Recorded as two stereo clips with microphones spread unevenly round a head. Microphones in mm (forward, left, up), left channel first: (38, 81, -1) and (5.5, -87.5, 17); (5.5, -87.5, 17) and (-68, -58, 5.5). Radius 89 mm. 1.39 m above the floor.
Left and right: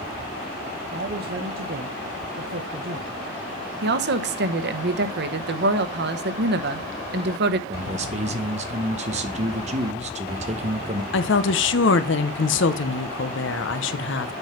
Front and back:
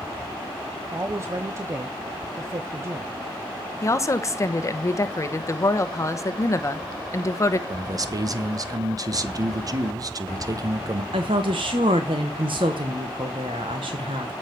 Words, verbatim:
All was ready today, the fifth of June. He also extended and redecorated the royal palace at Nineveh and devoted when Vespasian was coming to subdue the Jews to the taking of them. I felt assured that in consulting you, Colbert, I should have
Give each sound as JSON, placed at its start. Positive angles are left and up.
{"t": 0.9, "sound": "a man speaking", "azimuth_deg": -145, "distance_m": 0.7}
{"t": 3.8, "sound": "a woman speaking", "azimuth_deg": -75, "distance_m": 0.9}
{"t": 7.7, "sound": "a man speaking", "azimuth_deg": -155, "distance_m": 1.1}
{"t": 11.1, "sound": "a woman speaking", "azimuth_deg": 105, "distance_m": 0.9}